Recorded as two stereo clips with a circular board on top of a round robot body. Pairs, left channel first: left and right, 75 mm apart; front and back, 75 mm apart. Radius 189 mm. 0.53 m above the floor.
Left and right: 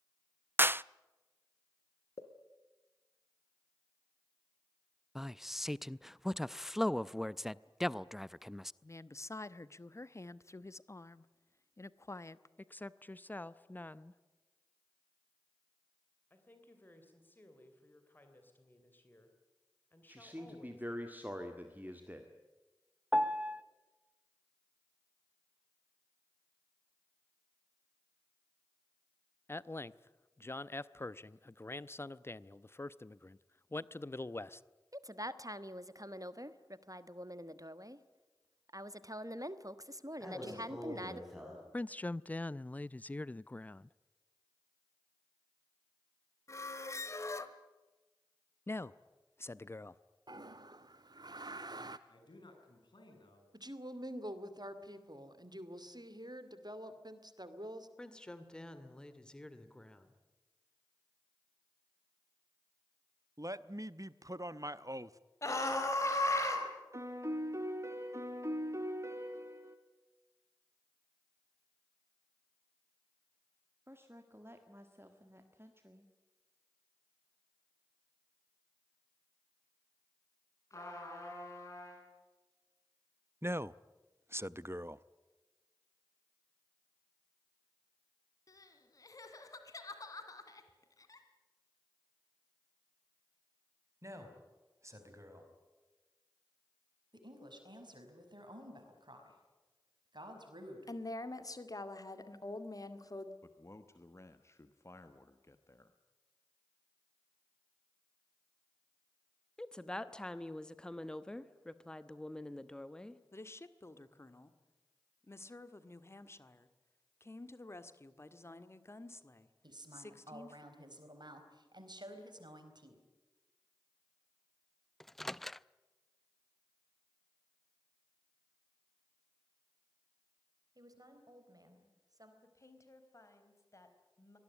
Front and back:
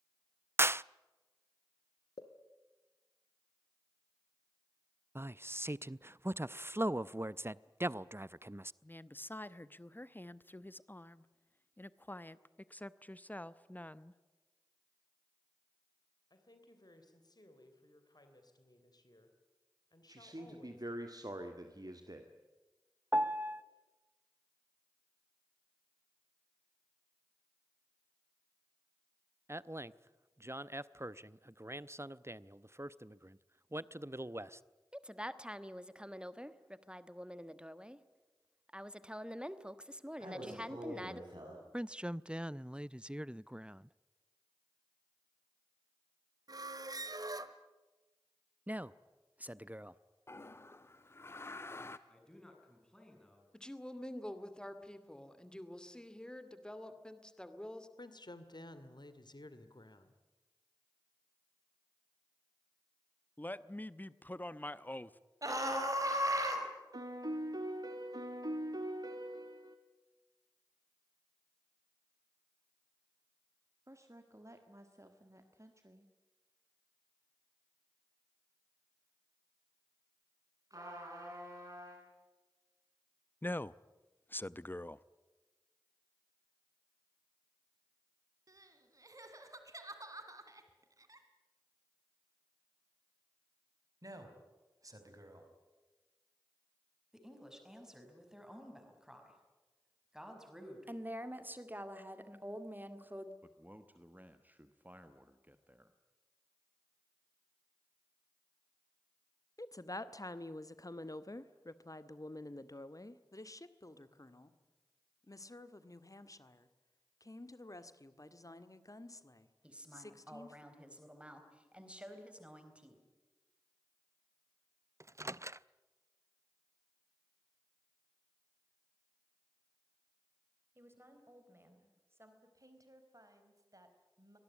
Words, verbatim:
By Satan, what a flow of words that devil driver can must. The man beside her drew her hand through his arm in a quiet, "Accept yourself, none." I thank you very sincerely for your kindness to me this year. And she seemed to be very sorry that he is dead. At length, John F. Pershing, a grandson of Daniel, the first immigrant, went to the Middle West. "It's about time you was a-comin' over," replied the woman in the doorway. "I was a-tellin' the men folks this morning that you hadn't been nigh the..." Prince jumped down and laid his ear to the ground. "No," said the girl. "I do not complain of..." "But you will mingle with our people, and you will see here developments that will..." Prince jumped down and laid his ear to the ground. "Let me be put on my oath." "First recollect myself in that country. "No," said the girl. "No," said the girl. The English answered with their own battle cry. "God's rude." And there met Sir Galahad, an old man clothed... But woe to the ranch should firewater get there. "It's about time you was a-comin' over," replied the woman in the doorway. But a shipbuilder colonel, Meserve of New Hampshire, came to the rescue by designing a gun sleigh. He smiled sixteen all around his little mouth and showed his knowing teeth. He was not an old man. Some of the painter finds that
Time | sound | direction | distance
0.6 | a clap | 140° right | 0.6 m
2.2 | a pop | 40° left | 1.8 m
5.2 | a man speaking | 170° right | 0.6 m
8.8 | a woman speaking | 55° left | 1.0 m
12.6 | a woman speaking | 50° left | 1.0 m
16.3 | a woman speaking | 25° left | 3 m
20.1 | a man speaking | 155° right | 1.9 m
23.1 | a piano | 150° right | 1.3 m
29.5 | a man speaking | 135° left | 0.9 m
34.9 | a woman speaking | 105° right | 1.6 m
40.2 | a man speaking | 175° right | 7 m
41.7 | a woman speaking | 120° left | 0.7 m
46.5 | a squeak | 140° left | 1.2 m
48.7 | a man speaking | 120° left | 0.8 m
50.3 | a toilet flushing | 60° right | 0.5 m
52.1 | a man speaking | 80° left | 6.5 m
53.5 | a woman speaking | 80° right | 2.5 m
58.0 | a woman speaking | 10° left | 2.5 m
63.4 | a man speaking | 65° right | 0.9 m
65.4 | a scream | 135° left | 4.5 m
66.9 | a piano | 145° right | 1.2 m
73.9 | a woman speaking | 140° right | 2 m
80.7 | a trumpet | 140° left | 9.5 m
83.4 | a man speaking | 50° right | 0.8 m
88.5 | crying | 135° left | 1.8 m
94.0 | a man speaking | 140° right | 5 m
97.1 | a woman speaking | 100° right | 5.5 m
100.9 | a woman speaking | 115° left | 2.5 m
103.4 | a man speaking | 120° left | 1.6 m
109.6 | a woman speaking | 15° left | 1.2 m
113.3 | a woman speaking | 40° left | 1.8 m
119.6 | a woman speaking | 105° right | 4 m
125.0 | a microwave | 175° left | 0.6 m
130.8 | a woman speaking | 125° right | 4.5 m
132.4 | a woman speaking | 140° left | 3.5 m